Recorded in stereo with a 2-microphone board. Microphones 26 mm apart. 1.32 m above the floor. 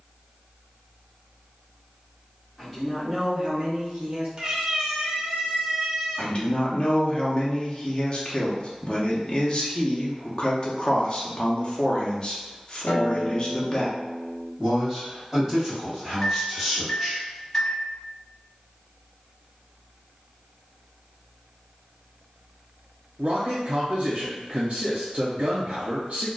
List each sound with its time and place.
2.6 s a man speaking: 10° left (ahead or behind), 1.4 m; by 4.3 s 60° right (ahead or behind), 0.9 m
4.4 s a cat meowing: 30° right (ahead or behind), 0.9 m
6.2 s a man speaking: 35° left (ahead or behind), 0.8 m
12.9 s a guitar: 65° left (ahead or behind), 0.7 m
14.6 s a man speaking: 15° right (ahead or behind), 1.5 m
16.2 s a microwave: 10° left (ahead or behind), 1.5 m
23.2 s a man speaking: 60° right (ahead or behind), 0.6 m